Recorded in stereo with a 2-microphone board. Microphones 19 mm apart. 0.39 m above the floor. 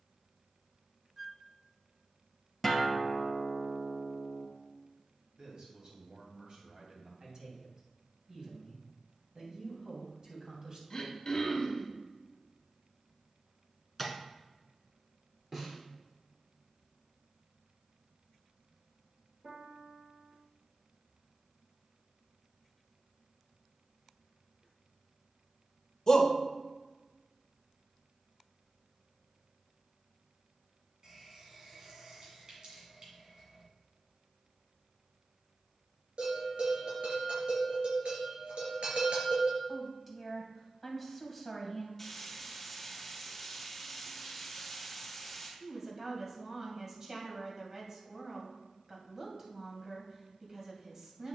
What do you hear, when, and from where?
1.2 s a flute: 15° right (ahead or behind), 0.8 m
2.6 s a guitar: 10° left (ahead or behind), 1.3 m
5.4 s a man speaking: 50° right (ahead or behind), 3 m
7.2 s a man speaking: 35° right (ahead or behind), 3 m
10.9 s throat clearing: 30° left (ahead or behind), 2 m
14.0 s tapping: 5° left (ahead or behind), 1.4 m
15.5 s a snare drum: 20° right (ahead or behind), 3 m
19.4 s a piano: 90° right, 2 m
26.1 s a shout: 30° left (ahead or behind), 1.2 m
31.0 s a running tap: 45° right (ahead or behind), 2.5 m
36.2 s a bell: 70° right (ahead or behind), 3 m
39.7 s a woman speaking: 5° left (ahead or behind), 2 m
42.0 s frying: 5° left (ahead or behind), 3 m
45.6 s a woman speaking: 30° right (ahead or behind), 2.5 m